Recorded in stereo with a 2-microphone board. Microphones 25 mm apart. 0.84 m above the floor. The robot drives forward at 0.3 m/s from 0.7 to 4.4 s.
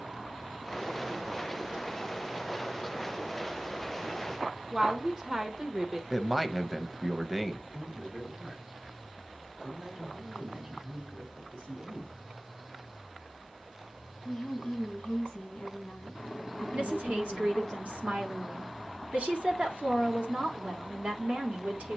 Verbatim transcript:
While he tied the ribbon, it might have been preordained. We have evening hazing every night. Missus Hayes greeted them smilingly, but she said that Flora was not well and that Mammy would take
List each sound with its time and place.
4.7 s a woman speaking: 20° right (ahead or behind), 0.8 m
6.1 s a man speaking: centre (ahead or behind), 0.6 m
7.7 s a man speaking: 45° right (ahead or behind), 4 m
14.2 s a woman speaking: 30° left (ahead or behind), 1.7 m
16.7 s a woman speaking: 60° right (ahead or behind), 2 m